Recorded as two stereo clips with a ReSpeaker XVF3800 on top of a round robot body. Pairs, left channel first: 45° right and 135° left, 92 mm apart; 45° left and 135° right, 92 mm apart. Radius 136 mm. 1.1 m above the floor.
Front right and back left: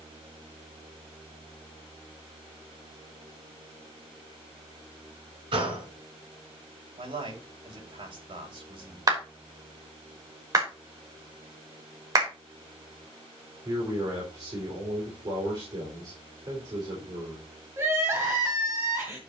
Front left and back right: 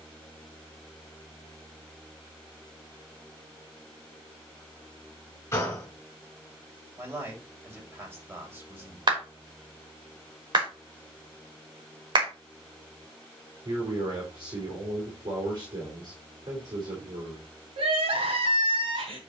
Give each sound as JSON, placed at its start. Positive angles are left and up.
{"t": 5.5, "sound": "a gunshot", "azimuth_deg": 110, "distance_m": 3.0}
{"t": 7.0, "sound": "a man speaking", "azimuth_deg": 155, "distance_m": 7.5}
{"t": 9.1, "sound": "a clap", "azimuth_deg": -175, "distance_m": 4.0}
{"t": 13.7, "sound": "a man speaking", "azimuth_deg": 180, "distance_m": 4.0}
{"t": 17.8, "sound": "crying", "azimuth_deg": -165, "distance_m": 2.5}